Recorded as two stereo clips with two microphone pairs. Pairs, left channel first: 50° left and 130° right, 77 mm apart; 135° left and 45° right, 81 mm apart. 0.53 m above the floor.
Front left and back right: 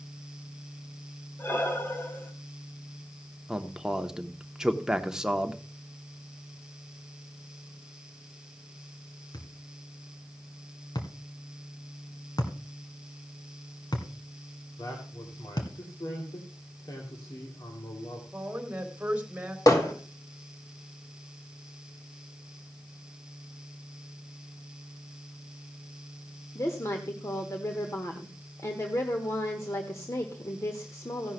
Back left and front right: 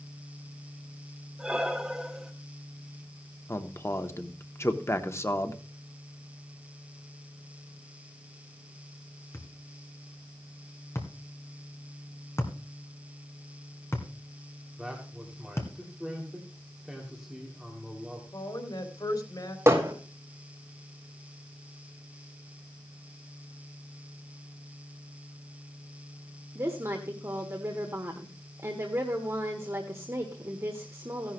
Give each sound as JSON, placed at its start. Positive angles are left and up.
{"t": 1.4, "sound": "breathing", "azimuth_deg": 30, "distance_m": 1.1}
{"t": 3.5, "sound": "a man speaking", "azimuth_deg": 155, "distance_m": 0.9}
{"t": 9.3, "sound": "a thud", "azimuth_deg": 80, "distance_m": 1.8}
{"t": 14.8, "sound": "a man speaking", "azimuth_deg": 45, "distance_m": 2.5}
{"t": 18.3, "sound": "a woman speaking", "azimuth_deg": 160, "distance_m": 2.5}
{"t": 19.7, "sound": "hammering", "azimuth_deg": 10, "distance_m": 2.5}
{"t": 26.6, "sound": "a woman speaking", "azimuth_deg": 5, "distance_m": 1.3}